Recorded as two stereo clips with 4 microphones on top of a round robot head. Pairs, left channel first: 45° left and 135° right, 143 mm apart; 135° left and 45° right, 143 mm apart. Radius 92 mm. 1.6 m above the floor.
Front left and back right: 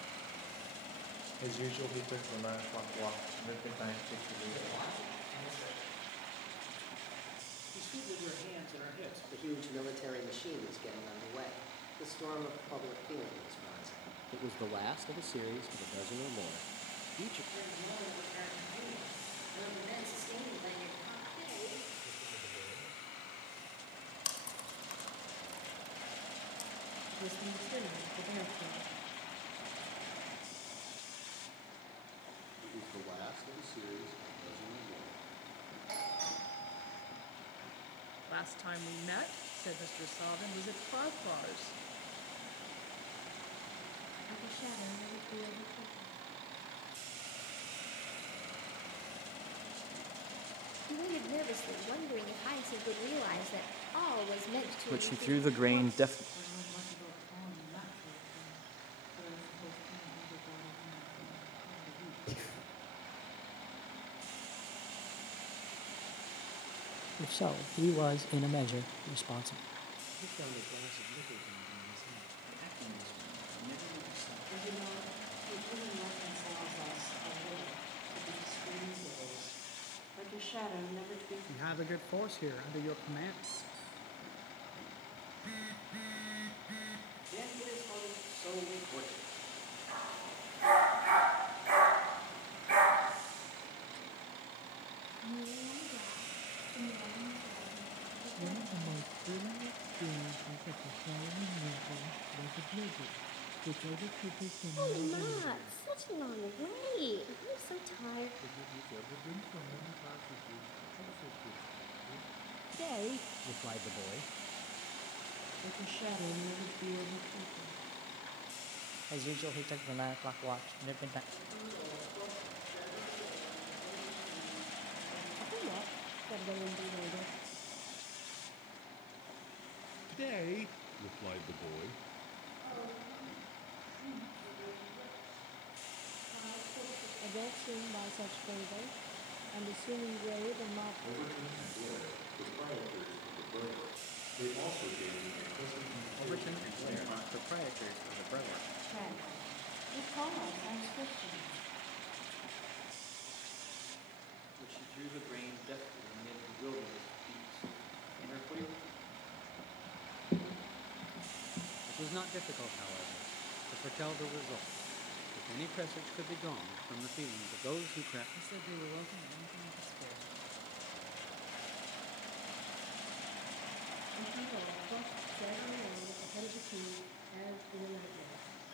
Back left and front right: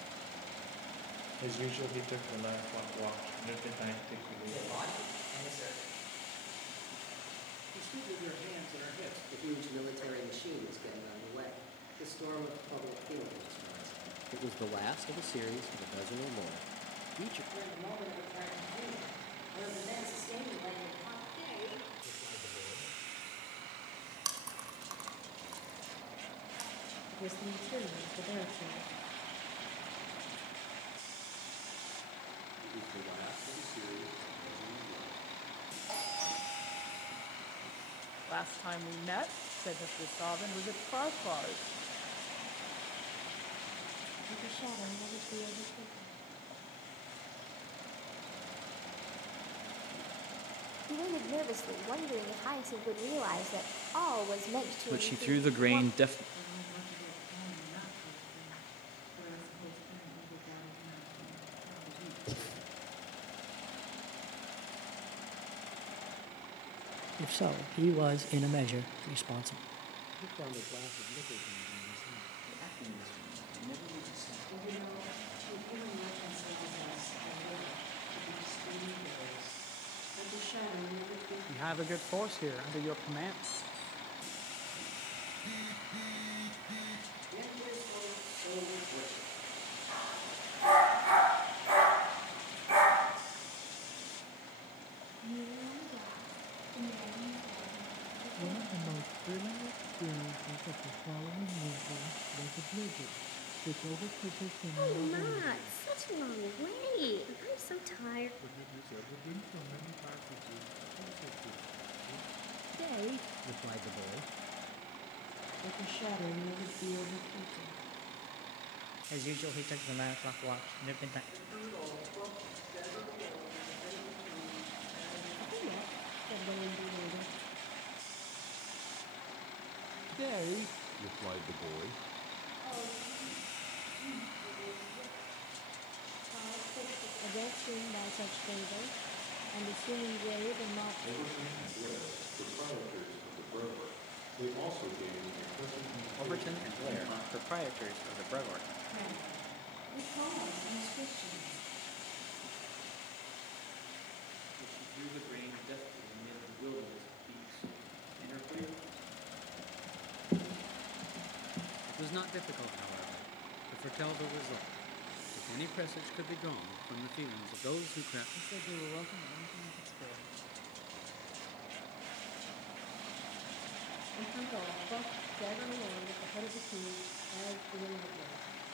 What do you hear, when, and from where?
1.4 s a man speaking: straight ahead, 2 m; by 4.9 s 20° right, 4 m
4.5 s a man speaking: 40° left, 7 m
7.7 s a man speaking: 90° right, 4 m
9.3 s a man speaking: 40° right, 4 m
14.3 s a man speaking: 175° left, 0.8 m
17.5 s a woman speaking: 120° right, 6 m
21.3 s a man speaking: 90° left, 6 m
24.2 s chewing: 15° left, 1.6 m
27.1 s a woman speaking: 155° right, 2.0 m
32.6 s a man speaking: 75° right, 3.5 m
35.9 s a doorbell: 120° right, 6.5 m
38.3 s a woman speaking: 55° left, 1.1 m
44.3 s a woman speaking: 75° left, 2.5 m
50.9 s a woman speaking: 20° left, 1.4 m
54.9 s a man speaking: 60° right, 0.6 m
56.3 s a woman speaking: 110° left, 4 m
62.3 s breathing: 75° left, 1.8 m
67.2 s a man speaking: 15° right, 0.5 m
70.2 s a man speaking: 120° right, 1.3 m
72.5 s a man speaking: 115° right, 3.5 m
74.5 s a woman speaking: 70° right, 5 m
80.2 s a woman speaking: 35° right, 3.5 m
81.5 s a man speaking: 40° left, 1.0 m
83.4 s a squeak: 170° left, 0.5 m
85.2 s a phone buzzing: 60° right, 1.3 m
87.3 s a man speaking: 35° right, 4 m
89.9 s a dog barking: 100° right, 7.5 m
95.2 s a woman speaking: 95° right, 4 m
98.4 s a woman speaking: 145° right, 0.7 m
104.8 s a woman speaking: 110° left, 1.0 m
108.4 s a man speaking: 120° left, 1.4 m
112.7 s a man speaking: 40° right, 0.5 m
115.6 s a woman speaking: 175° right, 1.5 m
119.1 s a man speaking: 70° right, 0.9 m
121.3 s a woman speaking: 50° left, 5.5 m
125.3 s a woman speaking: 75° right, 1.2 m
130.1 s a man speaking: 15° left, 0.7 m
132.6 s a woman speaking: 120° right, 4.5 m
137.2 s a woman speaking: 175° left, 0.6 m
141.0 s a man speaking: 95° right, 5 m
146.2 s a man speaking: 40° left, 1.5 m
148.9 s a woman speaking: 35° right, 4 m
154.6 s a man speaking: 50° right, 3.5 m
157.6 s footsteps: 70° right, 3.5 m; by 161.7 s 50° left, 3 m
161.9 s a man speaking: 140° left, 0.6 m
168.3 s a woman speaking: 165° right, 1.4 m
174.2 s a woman speaking: 145° right, 2.5 m